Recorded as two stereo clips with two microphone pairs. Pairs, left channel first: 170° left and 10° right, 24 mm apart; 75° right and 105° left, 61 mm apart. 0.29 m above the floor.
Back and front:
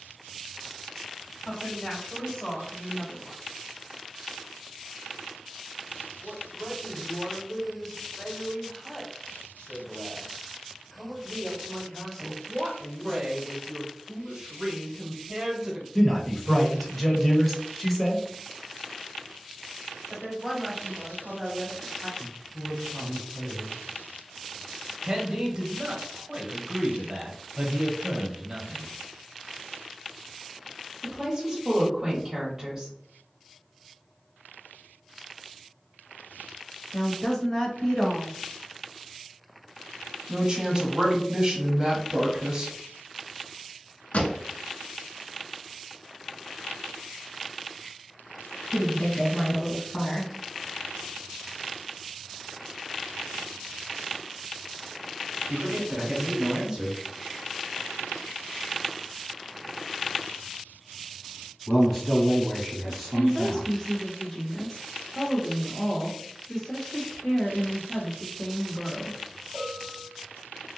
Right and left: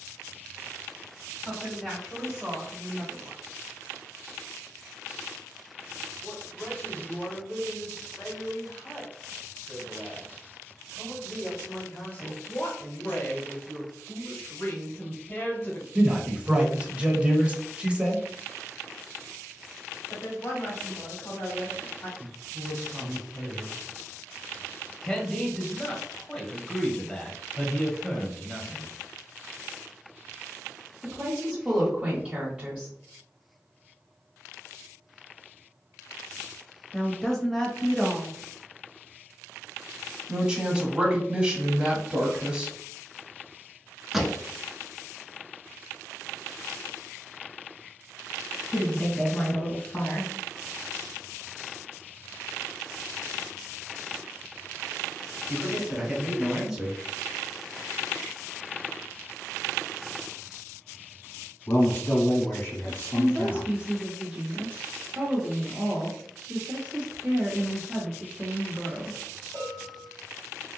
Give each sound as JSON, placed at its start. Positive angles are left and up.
{"t": 1.4, "sound": "a woman speaking", "azimuth_deg": -160, "distance_m": 1.6}
{"t": 6.2, "sound": "a man speaking", "azimuth_deg": -130, "distance_m": 2.0}
{"t": 12.2, "sound": "a woman speaking", "azimuth_deg": -45, "distance_m": 1.2}
{"t": 15.9, "sound": "a man speaking", "azimuth_deg": 95, "distance_m": 0.9}
{"t": 20.1, "sound": "a woman speaking", "azimuth_deg": -85, "distance_m": 1.5}
{"t": 22.2, "sound": "a woman speaking", "azimuth_deg": 120, "distance_m": 1.3}
{"t": 25.0, "sound": "a man speaking", "azimuth_deg": 0, "distance_m": 1.1}
{"t": 31.0, "sound": "a woman speaking", "azimuth_deg": 55, "distance_m": 1.1}
{"t": 36.9, "sound": "a woman speaking", "azimuth_deg": -150, "distance_m": 0.9}
{"t": 40.3, "sound": "a woman speaking", "azimuth_deg": 35, "distance_m": 1.3}
{"t": 44.1, "sound": "a pop", "azimuth_deg": -170, "distance_m": 0.7}
{"t": 48.7, "sound": "a woman speaking", "azimuth_deg": -140, "distance_m": 2.0}
{"t": 55.5, "sound": "a man speaking", "azimuth_deg": 30, "distance_m": 1.4}
{"t": 61.7, "sound": "a man speaking", "azimuth_deg": -115, "distance_m": 1.8}
{"t": 63.1, "sound": "a woman speaking", "azimuth_deg": 145, "distance_m": 1.3}
{"t": 69.5, "sound": "a bell", "azimuth_deg": 115, "distance_m": 1.4}